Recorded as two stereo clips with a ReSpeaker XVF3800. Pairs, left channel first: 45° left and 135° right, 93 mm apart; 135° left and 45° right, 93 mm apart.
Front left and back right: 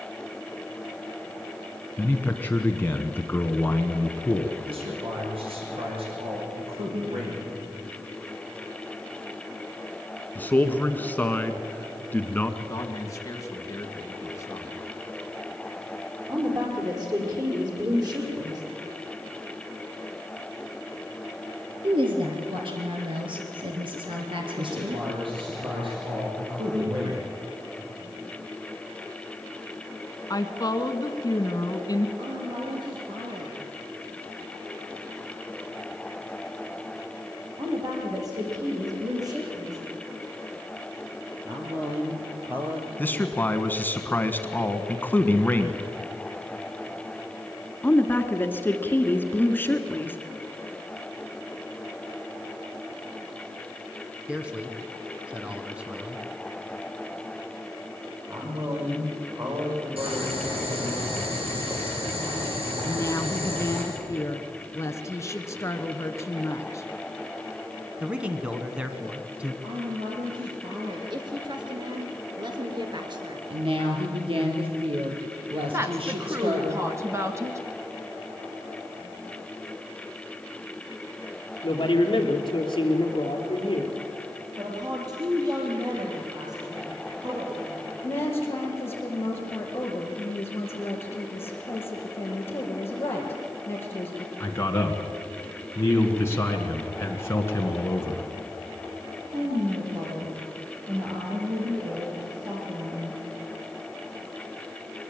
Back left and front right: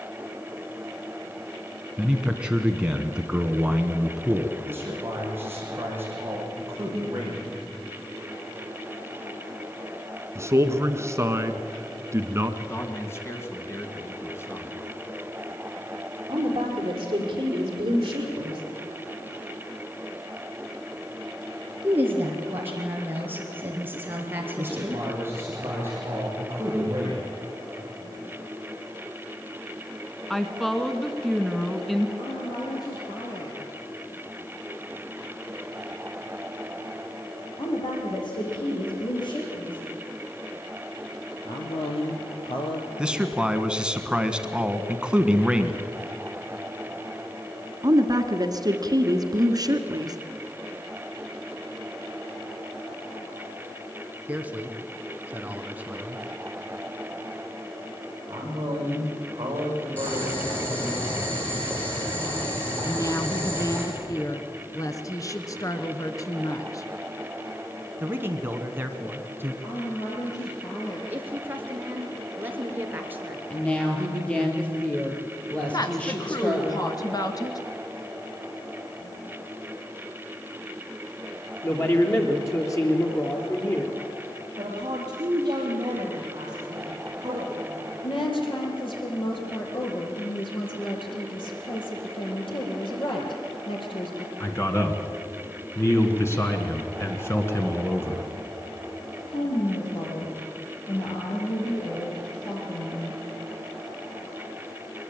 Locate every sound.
2.0 s a man speaking: 15° left, 1.0 m
4.7 s a man speaking: 110° right, 7.5 m
10.3 s a man speaking: 15° right, 1.3 m
12.6 s a man speaking: 85° left, 2 m
16.3 s a woman speaking: 85° right, 6 m
21.8 s a woman speaking: 110° right, 2.5 m
24.6 s a man speaking: 110° right, 5 m
30.3 s a woman speaking: 50° left, 1.6 m
32.2 s a woman speaking: 175° right, 3.5 m
37.6 s a woman speaking: 175° left, 7 m
41.5 s a man speaking: 155° left, 2.5 m
43.0 s a man speaking: 15° left, 1.3 m
47.8 s a woman speaking: 15° right, 1.5 m
54.3 s a man speaking: 85° right, 1.3 m
58.3 s a man speaking: 90° right, 9 m
60.0 s boiling: 150° right, 7.5 m
62.8 s a woman speaking: 95° left, 1.5 m
68.0 s a man speaking: 75° right, 1.3 m
69.6 s a woman speaking: 170° right, 3.5 m
71.1 s a woman speaking: 110° right, 2.5 m
73.5 s a woman speaking: 150° right, 3.5 m
75.7 s a woman speaking: 170° left, 1.6 m
81.6 s a man speaking: 80° left, 3 m
84.6 s a woman speaking: 90° right, 4.5 m
88.0 s a woman speaking: 110° left, 5 m
94.4 s a man speaking: 90° left, 1.8 m
99.2 s a woman speaking: 170° left, 5 m